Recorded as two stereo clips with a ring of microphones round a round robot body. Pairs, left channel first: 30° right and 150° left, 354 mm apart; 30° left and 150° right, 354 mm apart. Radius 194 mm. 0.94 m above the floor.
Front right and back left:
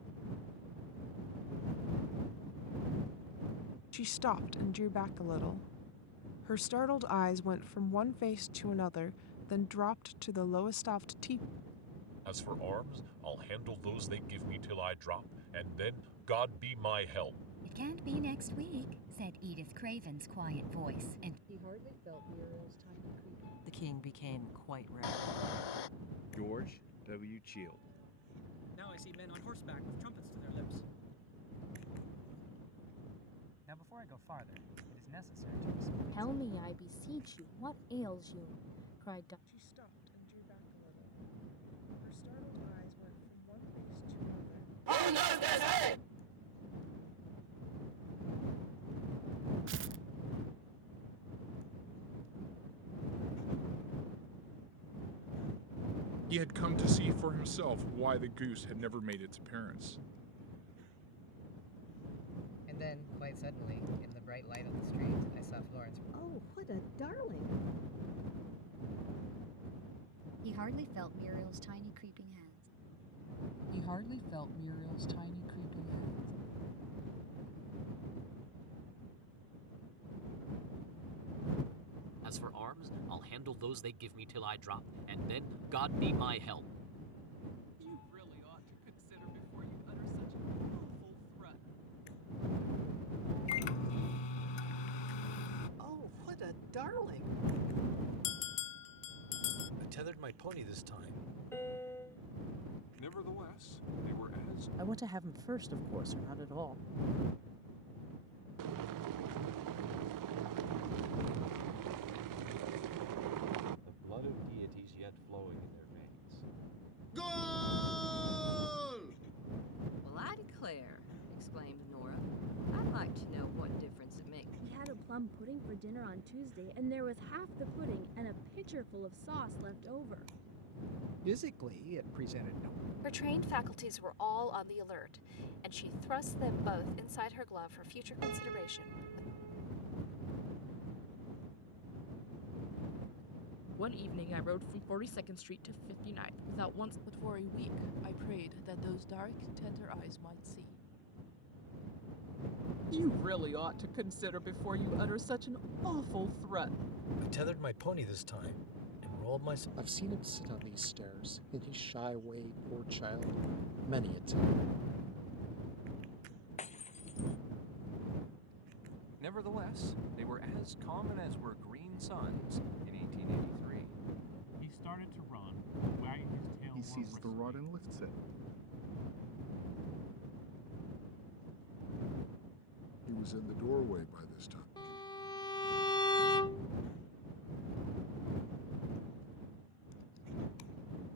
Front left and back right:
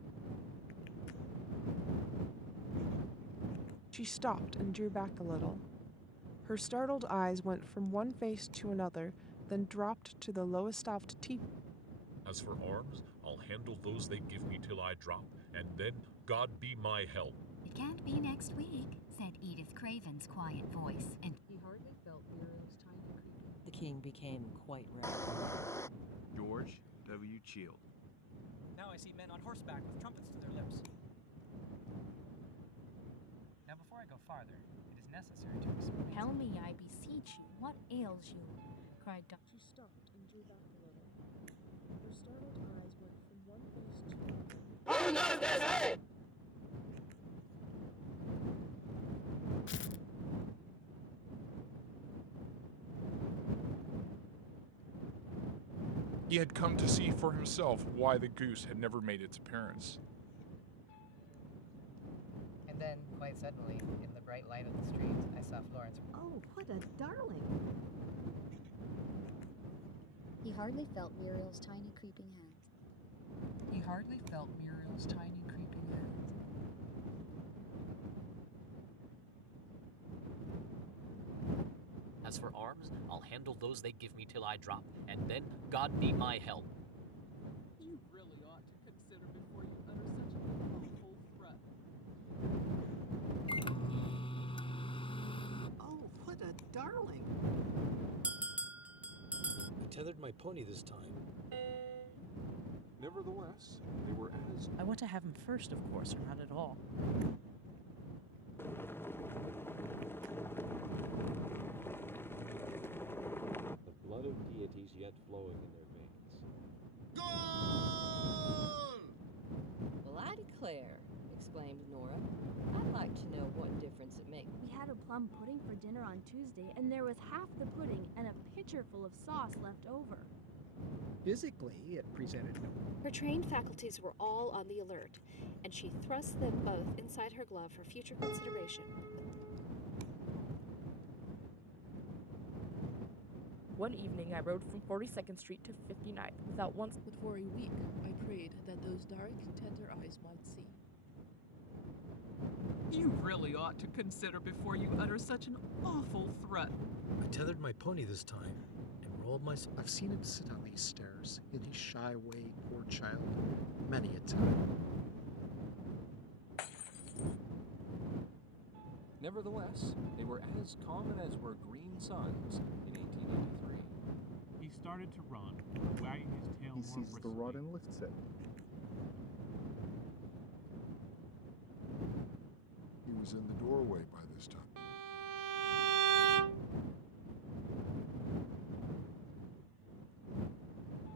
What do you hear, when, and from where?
3.9 s a woman speaking: 60° right
12.2 s a man speaking: 150° left
17.6 s a woman speaking: 80° left
21.5 s a woman speaking: 80° left
23.7 s a woman speaking: 40° right
25.0 s a drawer: 55° right
26.4 s a man speaking: 25° left
28.8 s a man speaking: 30° left
33.7 s a man speaking: 125° right
36.1 s a woman speaking: 50° left
39.5 s a woman speaking: 50° right
44.9 s a shout: 120° left
49.7 s tearing paper: 90° left
56.3 s a man speaking: 150° right
62.7 s a man speaking: 35° left
66.1 s a woman speaking: 95° right
70.4 s a woman speaking: 110° left
73.7 s a woman speaking: 50° left
82.2 s a man speaking: 165° right
87.8 s a woman speaking: 110° left
93.5 s a microwave: 45° right
95.8 s a woman speaking: 165° left
98.2 s a bell: 65° right
99.8 s a man speaking: 135° left
101.5 s a piano: 115° right
103.0 s a man speaking: 70° right
104.8 s a woman speaking: 130° right
108.6 s boiling: 115° left
113.9 s a man speaking: 135° left
117.1 s a shout: 120° right
120.0 s a woman speaking: 75° right
124.6 s a woman speaking: 155° right
131.2 s a man speaking: 165° left
133.0 s a woman speaking: 40° right
138.2 s a piano: 130° left
143.8 s a woman speaking: 65° right
147.1 s a woman speaking: 40° right
152.9 s a woman speaking: 70° left
157.2 s a man speaking: 25° right
159.8 s a man speaking: 75° left
166.6 s breaking glass: 40° left
169.2 s a man speaking: 135° left
174.6 s a man speaking: 60° right
176.7 s a man speaking: 110° left
183.1 s a man speaking: 10° left
184.8 s a violin: 110° right